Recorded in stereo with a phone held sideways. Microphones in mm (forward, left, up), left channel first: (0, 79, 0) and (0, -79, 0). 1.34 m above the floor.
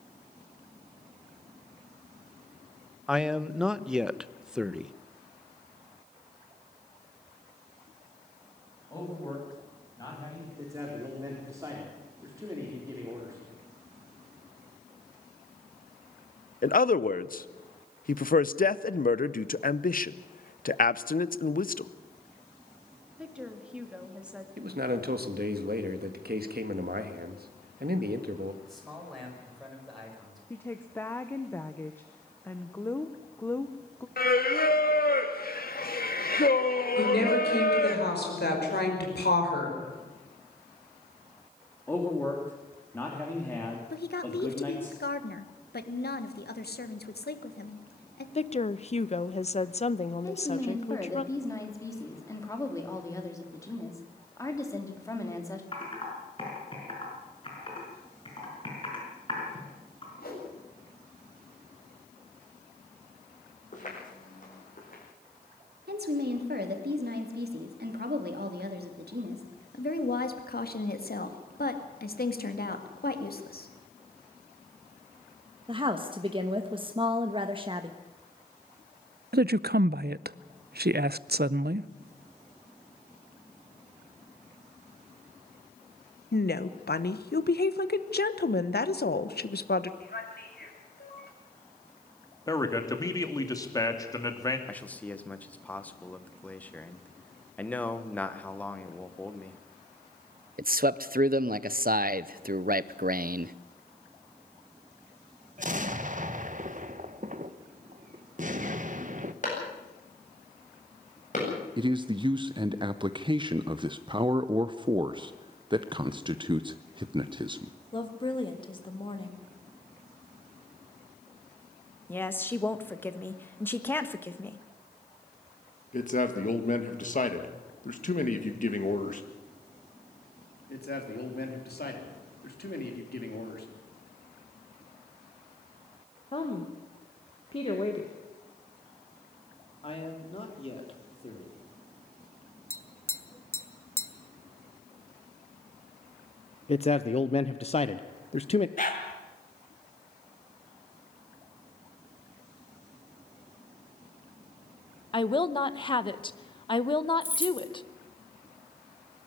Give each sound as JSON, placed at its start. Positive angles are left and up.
{"t": 3.1, "sound": "a man speaking", "side_deg": -5, "distance_m": 0.7}
{"t": 8.9, "sound": "a man speaking", "side_deg": 25, "distance_m": 8.5}
{"t": 10.6, "sound": "a man speaking", "side_deg": -20, "distance_m": 4.5}
{"t": 16.6, "sound": "a man speaking", "side_deg": 60, "distance_m": 0.7}
{"t": 23.2, "sound": "a woman speaking", "side_deg": -5, "distance_m": 2.5}
{"t": 24.6, "sound": "a man speaking", "side_deg": -70, "distance_m": 1.5}
{"t": 28.6, "sound": "a man speaking", "side_deg": 0, "distance_m": 6.0}
{"t": 30.5, "sound": "a woman speaking", "side_deg": 15, "distance_m": 1.0}
{"t": 34.2, "sound": "singing", "side_deg": 65, "distance_m": 1.6}
{"t": 37.0, "sound": "a woman speaking", "side_deg": 90, "distance_m": 5.5}
{"t": 41.9, "sound": "a man speaking", "side_deg": 15, "distance_m": 2.5}
{"t": 43.9, "sound": "a woman speaking", "side_deg": 75, "distance_m": 1.6}
{"t": 48.4, "sound": "a woman speaking", "side_deg": 40, "distance_m": 0.7}
{"t": 50.2, "sound": "a woman speaking", "side_deg": 20, "distance_m": 3.0}
{"t": 55.7, "sound": "typing on a keyboard", "side_deg": 35, "distance_m": 6.0}
{"t": 60.2, "sound": "a whoosh", "side_deg": 65, "distance_m": 6.5}
{"t": 63.7, "sound": "footsteps", "side_deg": 50, "distance_m": 5.5}
{"t": 65.9, "sound": "a woman speaking", "side_deg": -80, "distance_m": 3.0}
{"t": 69.7, "sound": "a woman speaking", "side_deg": 70, "distance_m": 1.9}
{"t": 75.7, "sound": "a woman speaking", "side_deg": -30, "distance_m": 1.2}
{"t": 79.3, "sound": "a woman speaking", "side_deg": -75, "distance_m": 0.5}
{"t": 86.3, "sound": "a woman speaking", "side_deg": 75, "distance_m": 1.0}
{"t": 90.0, "sound": "a man speaking", "side_deg": 70, "distance_m": 7.0}
{"t": 92.5, "sound": "a man speaking", "side_deg": 20, "distance_m": 2.0}
{"t": 94.7, "sound": "a man speaking", "side_deg": 10, "distance_m": 1.4}
{"t": 100.6, "sound": "a man speaking", "side_deg": -60, "distance_m": 0.6}
{"t": 105.6, "sound": "an explosion", "side_deg": -50, "distance_m": 1.0}
{"t": 109.4, "sound": "a clap", "side_deg": 50, "distance_m": 8.0}
{"t": 111.8, "sound": "a man speaking", "side_deg": -30, "distance_m": 0.6}
{"t": 117.9, "sound": "a woman speaking", "side_deg": 30, "distance_m": 2.5}
{"t": 122.1, "sound": "a woman speaking", "side_deg": 15, "distance_m": 1.4}
{"t": 125.9, "sound": "a man speaking", "side_deg": 50, "distance_m": 2.0}
{"t": 130.7, "sound": "a man speaking", "side_deg": 75, "distance_m": 3.5}
{"t": 136.3, "sound": "a woman speaking", "side_deg": 35, "distance_m": 1.9}
{"t": 139.8, "sound": "a man speaking", "side_deg": 35, "distance_m": 3.0}
{"t": 142.7, "sound": "tapping", "side_deg": 15, "distance_m": 1.2}
{"t": 146.7, "sound": "a man speaking", "side_deg": 40, "distance_m": 0.6}
{"t": 148.8, "sound": "a dog barking", "side_deg": 55, "distance_m": 2.0}
{"t": 155.1, "sound": "a woman speaking", "side_deg": 30, "distance_m": 0.8}
{"t": 157.2, "sound": "keys jangling", "side_deg": -10, "distance_m": 1.9}